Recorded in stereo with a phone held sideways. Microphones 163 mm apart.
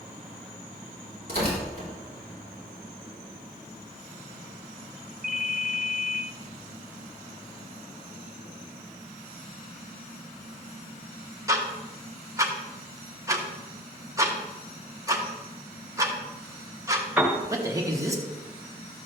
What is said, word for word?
What the heck is this?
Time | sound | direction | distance
1.3 | tearing paper | 65° left (ahead or behind) | 4 m
5.2 | a ringtone | 55° right (ahead or behind) | 0.7 m
11.5 | ticking | 20° right (ahead or behind) | 1.2 m
17.2 | a piano | 10° right (ahead or behind) | 1.4 m